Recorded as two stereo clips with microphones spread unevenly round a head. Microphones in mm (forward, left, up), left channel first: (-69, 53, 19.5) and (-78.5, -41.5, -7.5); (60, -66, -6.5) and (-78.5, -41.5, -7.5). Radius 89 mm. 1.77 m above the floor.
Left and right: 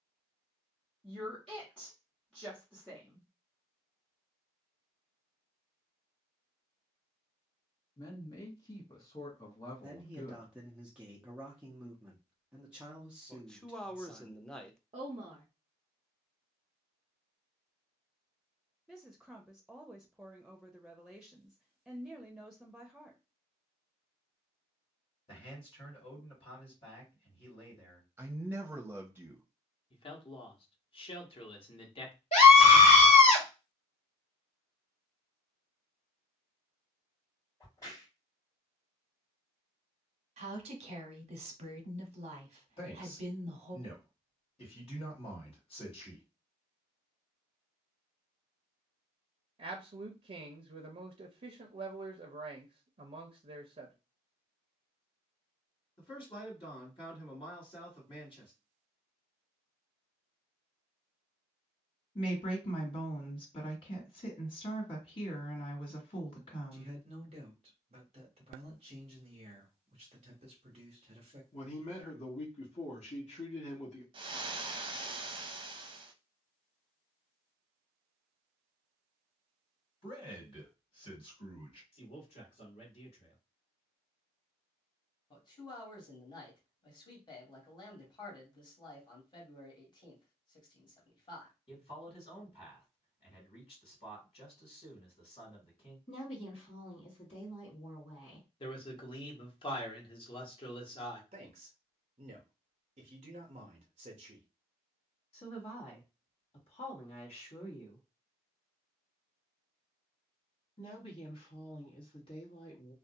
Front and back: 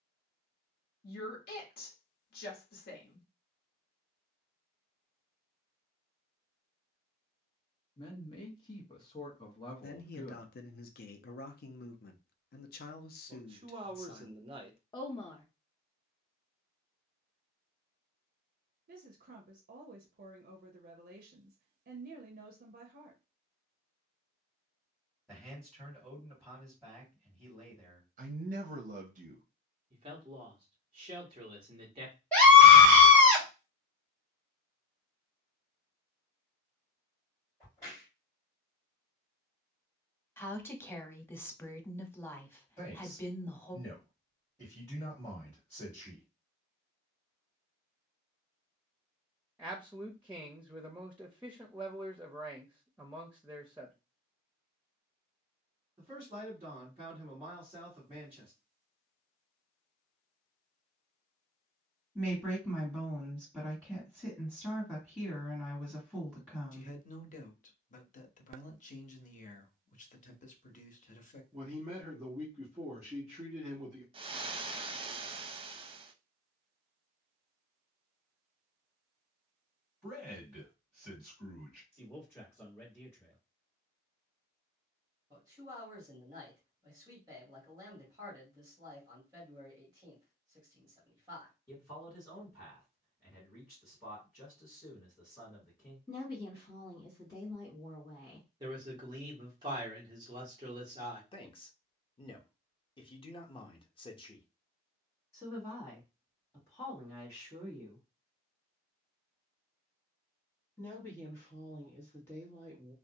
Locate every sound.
1.0 s a woman speaking: 5° left, 0.9 m
8.0 s a man speaking: 50° left, 0.8 m
9.8 s a man speaking: 5° right, 0.5 m
13.3 s a man speaking: 140° left, 0.6 m
14.9 s a woman speaking: 65° right, 0.6 m
18.9 s a woman speaking: 170° left, 0.5 m
25.3 s a man speaking: 80° left, 1.6 m
28.2 s a man speaking: 175° right, 0.5 m
29.9 s a man speaking: 105° left, 0.9 m
32.3 s a scream: 70° left, 1.4 m
37.6 s a crack: 55° left, 1.6 m
40.4 s a woman speaking: 85° right, 0.8 m
42.8 s a man speaking: 85° left, 1.5 m
49.6 s a man speaking: 110° right, 0.5 m
56.0 s a man speaking: 90° left, 1.5 m
62.1 s a woman speaking: 80° left, 1.7 m
66.7 s a man speaking: 45° right, 0.8 m
71.5 s a man speaking: 90° left, 0.9 m
74.1 s frying: 135° right, 0.5 m
80.0 s a man speaking: 80° left, 1.7 m
81.9 s a man speaking: 70° left, 1.5 m
85.3 s a man speaking: 100° left, 1.3 m
91.7 s a man speaking: 70° left, 1.6 m
96.1 s a woman speaking: 60° left, 1.4 m
98.6 s a man speaking: 100° left, 1.0 m
101.3 s a man speaking: 60° right, 0.7 m
105.3 s a woman speaking: 65° left, 1.1 m
110.8 s a woman speaking: 65° left, 1.1 m